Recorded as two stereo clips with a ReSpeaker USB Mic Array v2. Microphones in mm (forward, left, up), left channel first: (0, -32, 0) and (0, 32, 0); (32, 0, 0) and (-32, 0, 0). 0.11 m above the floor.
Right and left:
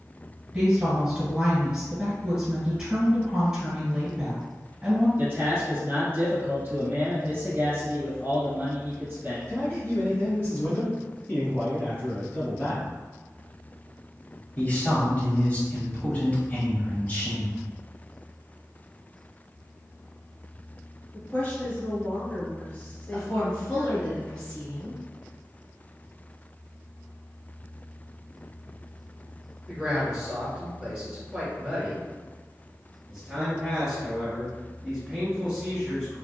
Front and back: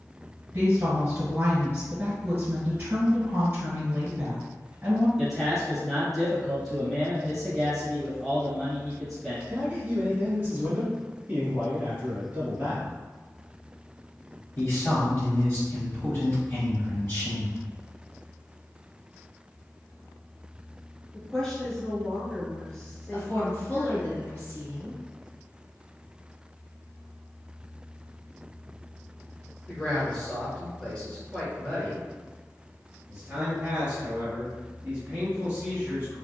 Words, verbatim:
Pleased almost to blindness, the backwoodsman determined upon turning Leif back, and walked. The task was not difficult to a man of his sagacity with all the money he could spend. "Can I get you anything, Missus Wyndham?" he inquired after a double bow. He sobbed in his impotent anger and shame. The question is no longer worse. A form fuller than the preceding. The ground is soft, in places quite muddy. As time passed, however, these painful seizures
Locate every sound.
0.5 s a woman speaking: 155° left, 1.6 m
5.2 s a man speaking: 85° left, 1.3 m
9.5 s a man speaking: 125° right, 1.5 m
14.6 s a man speaking: 35° right, 1.7 m
21.1 s a woman speaking: 70° right, 1.1 m
23.1 s a woman speaking: 25° right, 2.0 m
29.7 s a man speaking: 30° left, 1.5 m
33.1 s a man speaking: 175° left, 1.8 m